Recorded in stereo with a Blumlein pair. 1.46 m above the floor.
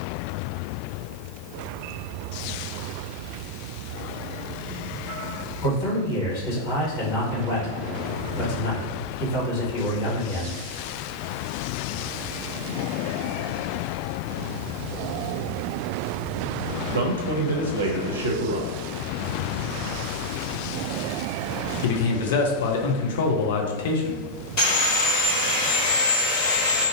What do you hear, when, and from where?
5.6 s a man speaking: 35° left, 1.6 m
16.9 s a man speaking: 60° right, 0.6 m
21.8 s a man speaking: 55° left, 0.6 m
24.6 s sawing: 40° left, 1.9 m